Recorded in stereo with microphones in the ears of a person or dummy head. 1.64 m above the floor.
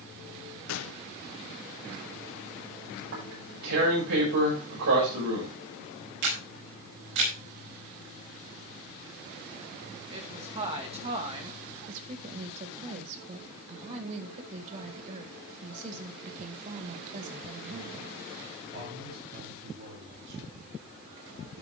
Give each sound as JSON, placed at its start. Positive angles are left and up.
{"t": 0.7, "sound": "a gunshot", "side_deg": 80, "distance_m": 0.7}
{"t": 3.0, "sound": "tearing paper", "side_deg": -80, "distance_m": 7.5}
{"t": 6.2, "sound": "a camera shutter", "side_deg": -70, "distance_m": 4.5}
{"t": 10.1, "sound": "a woman speaking", "side_deg": -30, "distance_m": 1.9}
{"t": 11.9, "sound": "a woman speaking", "side_deg": -35, "distance_m": 2.0}
{"t": 18.7, "sound": "a man speaking", "side_deg": -85, "distance_m": 7.0}